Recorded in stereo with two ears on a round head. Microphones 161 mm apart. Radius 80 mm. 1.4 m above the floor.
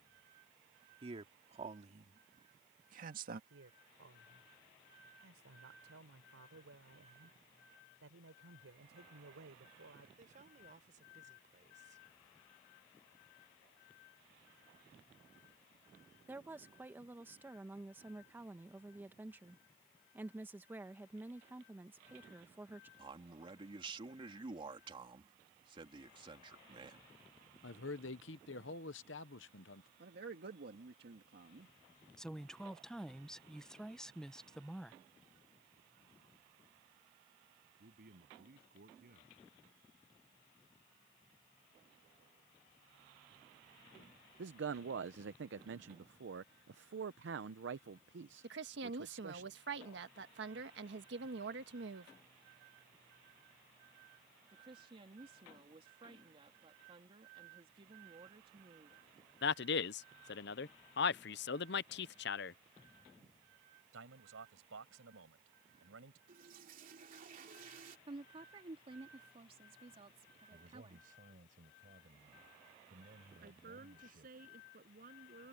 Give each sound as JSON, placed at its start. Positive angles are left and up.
{"t": 1.0, "sound": "a man speaking", "side_deg": -35}
{"t": 3.5, "sound": "a man speaking", "side_deg": -80}
{"t": 10.2, "sound": "a woman speaking", "side_deg": -45}
{"t": 16.3, "sound": "a woman speaking", "side_deg": -10}
{"t": 23.0, "sound": "a man speaking", "side_deg": -30}
{"t": 27.6, "sound": "a man speaking", "side_deg": 75}
{"t": 30.0, "sound": "a man speaking", "side_deg": -60}
{"t": 32.2, "sound": "a woman speaking", "side_deg": 5}
{"t": 37.8, "sound": "a man speaking", "side_deg": -55}
{"t": 44.4, "sound": "a man speaking", "side_deg": -75}
{"t": 48.4, "sound": "a woman speaking", "side_deg": -65}
{"t": 54.5, "sound": "a woman speaking", "side_deg": -30}
{"t": 59.4, "sound": "a man speaking", "side_deg": 65}
{"t": 63.9, "sound": "a man speaking", "side_deg": -85}
{"t": 66.3, "sound": "a toilet flushing", "side_deg": -50}
{"t": 68.1, "sound": "a woman speaking", "side_deg": -30}
{"t": 70.5, "sound": "a man speaking", "side_deg": -50}
{"t": 73.4, "sound": "a woman speaking", "side_deg": -50}